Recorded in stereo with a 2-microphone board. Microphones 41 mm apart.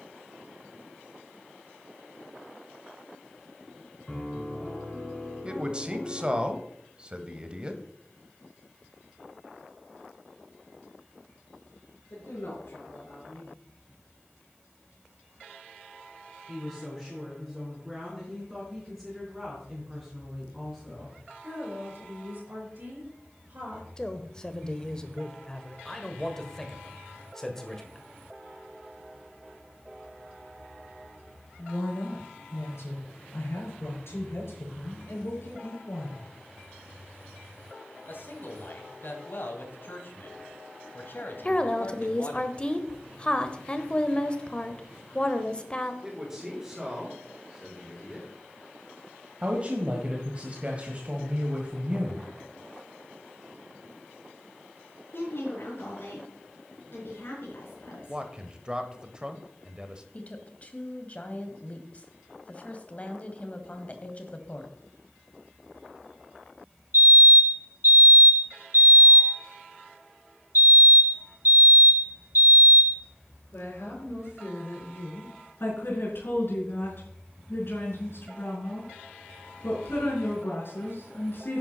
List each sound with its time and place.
4.1 s a piano: 15° left (ahead or behind), 4 m
5.4 s a man speaking: 25° right (ahead or behind), 1.3 m
12.1 s a man speaking: 80° left, 5 m
16.5 s a woman speaking: 5° right (ahead or behind), 4 m
21.4 s a woman speaking: 50° right (ahead or behind), 5 m
24.0 s a man speaking: 15° left (ahead or behind), 1.0 m
25.9 s a man speaking: 10° left (ahead or behind), 1.5 m
31.6 s a woman speaking: 80° left, 6 m
38.1 s a man speaking: 55° left (ahead or behind), 2 m
41.5 s a woman speaking: 25° left (ahead or behind), 1.1 m
46.0 s a man speaking: 10° right (ahead or behind), 6 m
49.4 s a woman speaking: 30° right (ahead or behind), 1.6 m
55.1 s a woman speaking: 65° left (ahead or behind), 4.5 m
58.1 s a man speaking: 20° right (ahead or behind), 1.3 m
60.1 s a woman speaking: 35° left (ahead or behind), 1.7 m
66.9 s a fire alarm: 70° right (ahead or behind), 5 m
73.5 s a woman speaking: 70° left (ahead or behind), 5.5 m
75.6 s a woman speaking: 60° left (ahead or behind), 5 m